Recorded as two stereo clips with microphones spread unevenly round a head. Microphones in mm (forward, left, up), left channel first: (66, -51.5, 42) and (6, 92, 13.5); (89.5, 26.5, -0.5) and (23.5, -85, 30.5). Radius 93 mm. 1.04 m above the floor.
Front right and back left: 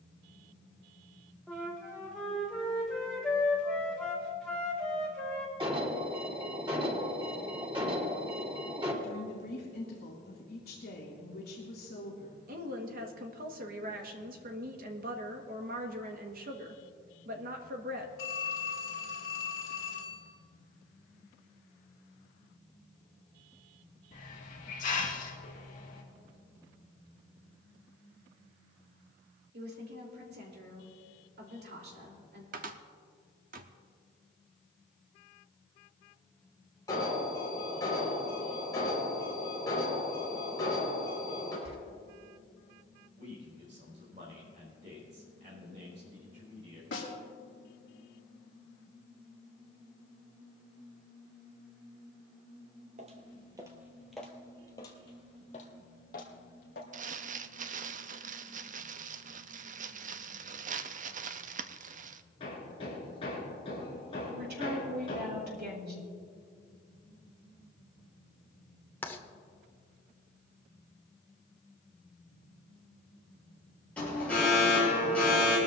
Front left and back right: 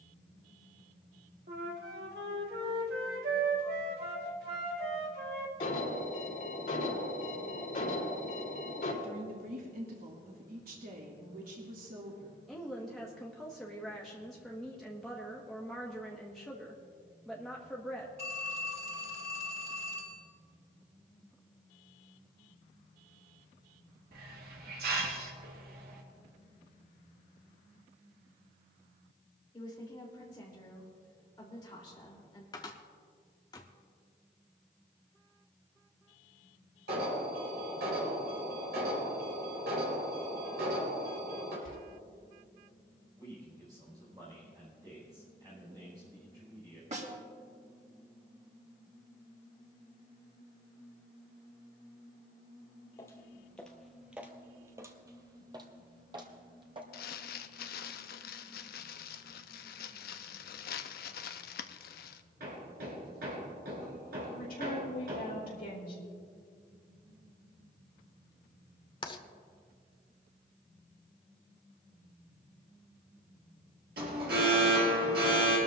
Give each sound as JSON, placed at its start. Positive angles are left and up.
{"t": 1.5, "sound": "a flute", "azimuth_deg": -155, "distance_m": 1.6}
{"t": 5.6, "sound": "an alarm", "azimuth_deg": 55, "distance_m": 3.5}
{"t": 9.0, "sound": "a woman speaking", "azimuth_deg": -105, "distance_m": 2.0}
{"t": 12.5, "sound": "a woman speaking", "azimuth_deg": 145, "distance_m": 1.3}
{"t": 18.2, "sound": "a phone ringing", "azimuth_deg": -85, "distance_m": 3.0}
{"t": 24.1, "sound": "a hiss", "azimuth_deg": -120, "distance_m": 1.7}
{"t": 29.5, "sound": "a woman speaking", "azimuth_deg": 125, "distance_m": 3.0}
{"t": 32.5, "sound": "a cupboard door", "azimuth_deg": 130, "distance_m": 0.6}
{"t": 36.9, "sound": "an alarm", "azimuth_deg": -140, "distance_m": 4.0}
{"t": 41.6, "sound": "a door slam", "azimuth_deg": 55, "distance_m": 3.5}
{"t": 43.2, "sound": "a man speaking", "azimuth_deg": 165, "distance_m": 5.0}
{"t": 46.9, "sound": "a snare drum", "azimuth_deg": -85, "distance_m": 2.5}
{"t": 53.0, "sound": "footsteps", "azimuth_deg": 135, "distance_m": 1.1}
{"t": 56.9, "sound": "crumpling", "azimuth_deg": 70, "distance_m": 0.5}
{"t": 62.4, "sound": "hammering", "azimuth_deg": -130, "distance_m": 5.0}
{"t": 64.3, "sound": "a woman speaking", "azimuth_deg": 95, "distance_m": 4.0}
{"t": 69.0, "sound": "writing", "azimuth_deg": 0, "distance_m": 1.0}
{"t": 74.0, "sound": "an alarm", "azimuth_deg": -155, "distance_m": 4.5}